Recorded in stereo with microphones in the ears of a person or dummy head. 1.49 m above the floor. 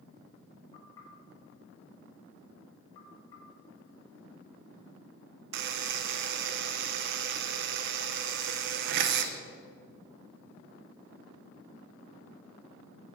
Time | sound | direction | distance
0.7 | knocking | 25° left (ahead or behind) | 4.5 m
5.5 | a buzzer | 55° right (ahead or behind) | 0.7 m